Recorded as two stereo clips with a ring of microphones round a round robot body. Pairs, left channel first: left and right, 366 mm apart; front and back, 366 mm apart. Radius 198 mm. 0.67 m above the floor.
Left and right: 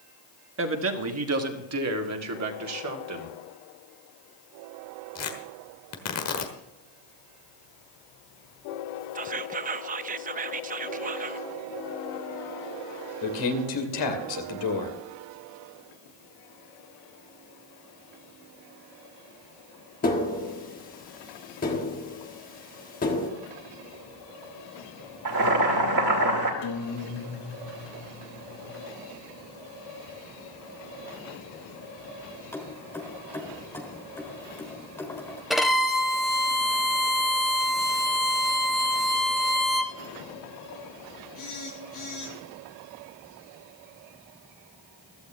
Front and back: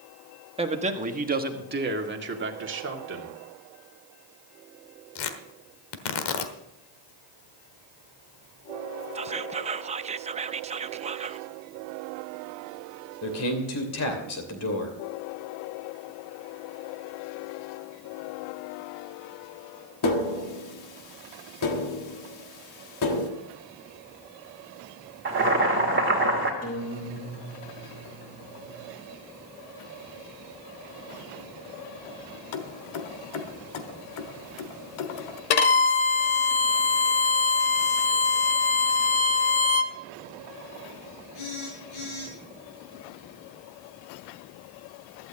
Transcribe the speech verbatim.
Evidently, he doesn't dare venture back to Shopton. There came two taps at the door.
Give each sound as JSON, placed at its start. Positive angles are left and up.
{"t": 0.6, "sound": "a man speaking", "azimuth_deg": -115, "distance_m": 1.4}
{"t": 5.2, "sound": "tearing paper", "azimuth_deg": 35, "distance_m": 1.3}
{"t": 9.2, "sound": "whispering", "azimuth_deg": -130, "distance_m": 0.5}
{"t": 13.2, "sound": "a man speaking", "azimuth_deg": 55, "distance_m": 2.5}
{"t": 20.0, "sound": "tapping", "azimuth_deg": 25, "distance_m": 1.4}
{"t": 25.2, "sound": "boiling", "azimuth_deg": -125, "distance_m": 2.5}
{"t": 26.6, "sound": "a guitar", "azimuth_deg": 65, "distance_m": 3.5}
{"t": 32.5, "sound": "keys jangling", "azimuth_deg": 5, "distance_m": 1.3}
{"t": 35.5, "sound": "a violin", "azimuth_deg": 0, "distance_m": 0.6}
{"t": 41.4, "sound": "a phone buzzing", "azimuth_deg": 20, "distance_m": 7.5}